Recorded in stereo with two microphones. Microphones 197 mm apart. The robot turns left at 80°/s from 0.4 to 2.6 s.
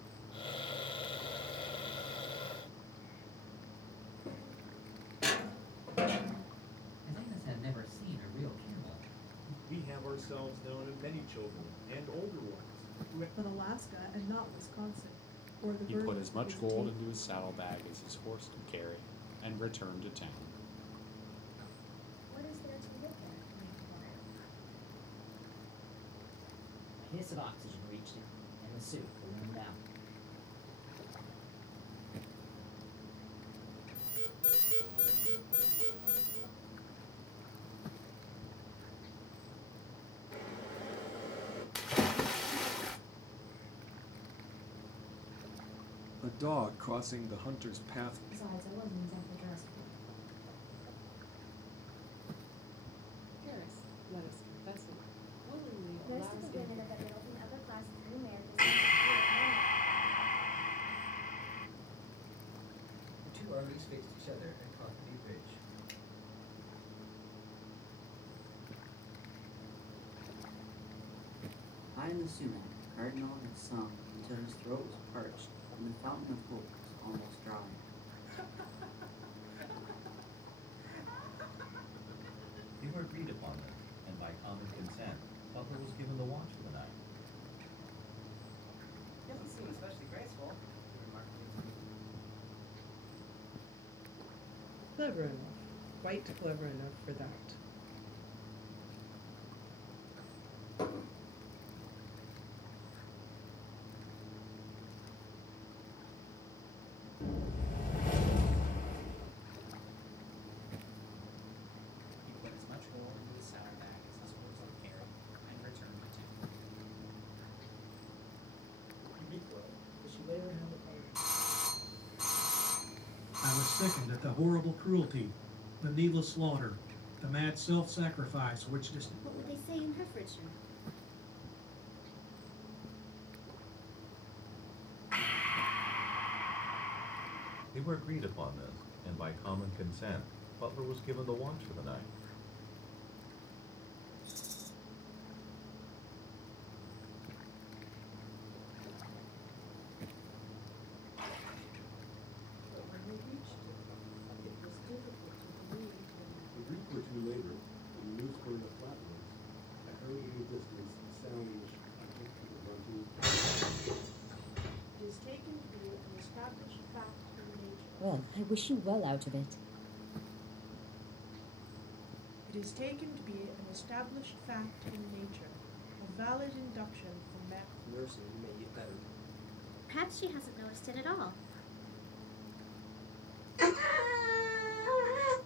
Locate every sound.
4.2 s footsteps: 10° left (ahead or behind), 2.0 m; by 6.4 s 10° right (ahead or behind), 2 m
7.1 s a man speaking: 85° right, 1.8 m
9.7 s a man speaking: 20° right (ahead or behind), 1.1 m
13.4 s a woman speaking: 75° right (ahead or behind), 1.0 m
15.9 s a man speaking: 30° left (ahead or behind), 0.7 m
22.3 s a woman speaking: 60° left (ahead or behind), 1.5 m
27.0 s a man speaking: 30° right (ahead or behind), 1.1 m
34.0 s an alarm: 55° right (ahead or behind), 3 m
40.3 s boiling: 25° left (ahead or behind), 1.8 m
41.8 s a splash: centre (ahead or behind), 0.8 m
46.2 s a man speaking: 15° right (ahead or behind), 0.7 m
48.3 s a woman speaking: 55° right (ahead or behind), 3.5 m
53.4 s a woman speaking: 30° right (ahead or behind), 1.0 m
56.0 s a woman speaking: 30° right (ahead or behind), 3.5 m
58.6 s breathing: 40° left (ahead or behind), 0.6 m
63.3 s a man speaking: 65° right (ahead or behind), 2 m
65.9 s a finger snap: 65° left (ahead or behind), 1.1 m
72.0 s a man speaking: 55° right (ahead or behind), 1.7 m
78.3 s laughter: 80° right, 1.2 m
82.8 s a man speaking: 45° right (ahead or behind), 1.2 m
89.2 s a man speaking: 45° right (ahead or behind), 3.5 m
95.0 s a woman speaking: 45° right (ahead or behind), 0.8 m
100.8 s dishes clattering: 20° left (ahead or behind), 0.6 m
107.2 s a whoosh: 45° left (ahead or behind), 1.0 m
112.3 s a man speaking: 60° right (ahead or behind), 1.2 m
119.2 s a man speaking: 35° right (ahead or behind), 3.5 m
121.2 s a doorbell: centre (ahead or behind), 0.9 m
123.4 s a man speaking: 70° right (ahead or behind), 2.5 m
129.2 s a woman speaking: 65° left (ahead or behind), 0.9 m
135.1 s breathing: 10° left (ahead or behind), 0.7 m
137.7 s a man speaking: 5° left (ahead or behind), 0.8 m
144.2 s a rattle: 15° right (ahead or behind), 0.7 m
151.2 s a splash: 40° right (ahead or behind), 1.7 m
152.7 s a woman speaking: 55° left (ahead or behind), 2.5 m
156.5 s a man speaking: 30° left (ahead or behind), 1.4 m
163.2 s breaking glass: 55° right (ahead or behind), 4 m
164.9 s a woman speaking: 35° right (ahead or behind), 3 m
168.0 s a woman speaking: 30° right (ahead or behind), 0.6 m
172.5 s a woman speaking: 55° right (ahead or behind), 0.8 m
177.7 s a man speaking: 40° right (ahead or behind), 1.4 m
179.9 s a woman speaking: 70° left (ahead or behind), 0.6 m
183.6 s a scream: 40° left (ahead or behind), 2 m